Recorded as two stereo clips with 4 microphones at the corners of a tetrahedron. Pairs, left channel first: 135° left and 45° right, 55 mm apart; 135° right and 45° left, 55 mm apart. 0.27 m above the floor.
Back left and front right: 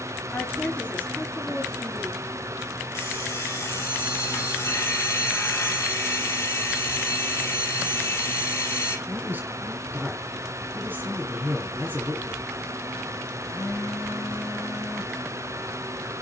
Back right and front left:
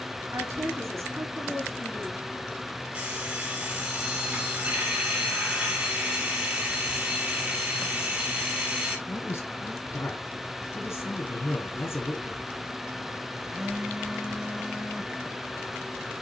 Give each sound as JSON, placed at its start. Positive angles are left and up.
{"t": 0.3, "sound": "a woman speaking", "azimuth_deg": 75, "distance_m": 3.5}
{"t": 2.9, "sound": "an alarm clock", "azimuth_deg": 110, "distance_m": 3.5}
{"t": 9.1, "sound": "a man speaking", "azimuth_deg": -100, "distance_m": 3.0}
{"t": 13.4, "sound": "a phone buzzing", "azimuth_deg": 120, "distance_m": 2.5}